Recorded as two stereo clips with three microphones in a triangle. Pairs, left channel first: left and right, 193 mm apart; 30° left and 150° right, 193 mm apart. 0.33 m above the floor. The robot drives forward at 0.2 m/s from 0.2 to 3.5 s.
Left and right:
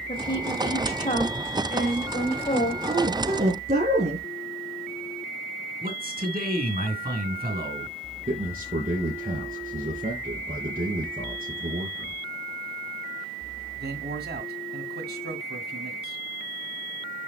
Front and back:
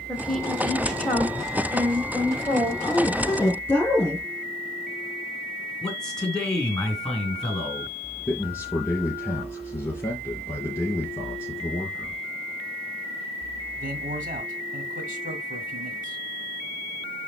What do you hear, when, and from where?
0.1 s a woman speaking: 115° left, 1.2 m; by 2.7 s 140° left, 1.4 m
2.8 s a woman speaking: 50° right, 3.5 m
5.8 s a man speaking: 55° right, 3.5 m
8.3 s a man speaking: 50° right, 4 m
13.8 s a man speaking: 110° right, 2 m